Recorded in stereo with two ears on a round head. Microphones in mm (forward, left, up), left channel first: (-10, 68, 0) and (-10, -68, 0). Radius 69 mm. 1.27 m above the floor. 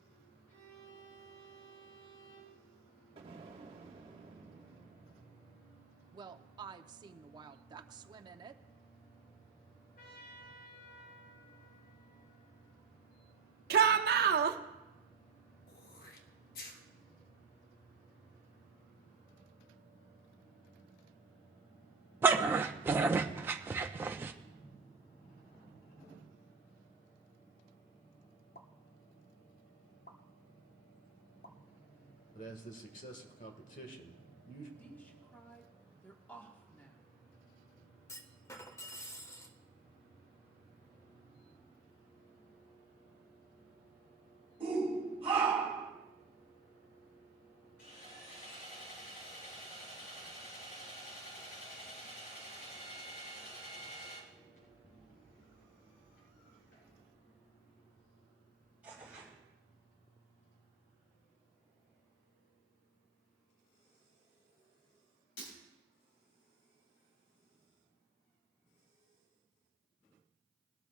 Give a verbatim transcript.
Well, I've seen the wild ducks swim in it. Come on! But as this excessive competition, you she cried, they're off now. Ooh, ha!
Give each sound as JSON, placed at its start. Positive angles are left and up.
{"t": 0.5, "sound": "a violin", "side_deg": 55, "distance_m": 7.5}
{"t": 3.2, "sound": "an explosion", "side_deg": -35, "distance_m": 1.4}
{"t": 6.1, "sound": "a woman speaking", "side_deg": -30, "distance_m": 0.7}
{"t": 10.0, "sound": "a trumpet", "side_deg": 65, "distance_m": 2.5}
{"t": 13.7, "sound": "a shout", "side_deg": -65, "distance_m": 1.2}
{"t": 15.7, "sound": "throat clearing", "side_deg": 60, "distance_m": 1.2}
{"t": 22.2, "sound": "a dog barking", "side_deg": -15, "distance_m": 0.7}
{"t": 28.6, "sound": "a pop", "side_deg": 60, "distance_m": 1.0}
{"t": 32.4, "sound": "a man speaking", "side_deg": 50, "distance_m": 1.5}
{"t": 34.8, "sound": "a woman speaking", "side_deg": 10, "distance_m": 1.3}
{"t": 38.1, "sound": "a clunk", "side_deg": 20, "distance_m": 1.0}
{"t": 44.6, "sound": "a shout", "side_deg": -15, "distance_m": 1.9}
{"t": 47.8, "sound": "sawing", "side_deg": 60, "distance_m": 4.5}
{"t": 54.3, "sound": "running footsteps", "side_deg": 75, "distance_m": 5.5}
{"t": 58.8, "sound": "tearing paper", "side_deg": -10, "distance_m": 3.5}
{"t": 65.4, "sound": "breaking glass", "side_deg": 80, "distance_m": 6.5}